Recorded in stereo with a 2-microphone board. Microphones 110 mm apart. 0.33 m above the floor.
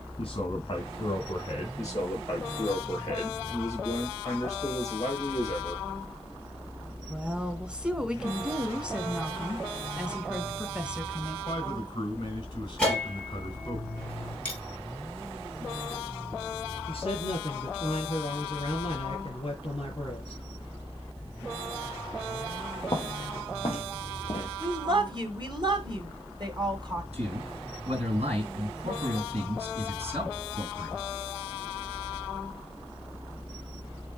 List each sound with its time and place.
0.2 s a man speaking: 55° left (ahead or behind), 2.5 m; by 1.7 s 30° left (ahead or behind), 2.0 m
1.8 s a man speaking: 35° left (ahead or behind), 5 m
7.1 s a woman speaking: 10° right (ahead or behind), 1.3 m
11.5 s a man speaking: 40° left (ahead or behind), 2.5 m
12.8 s a bell: 10° left (ahead or behind), 3 m
14.4 s a dropped coin: 15° left (ahead or behind), 4.5 m
16.9 s a man speaking: 50° left (ahead or behind), 4.5 m
22.8 s footsteps: 55° left (ahead or behind), 5 m
24.6 s a woman speaking: 45° right (ahead or behind), 1.8 m
27.1 s a man speaking: 70° right (ahead or behind), 3.5 m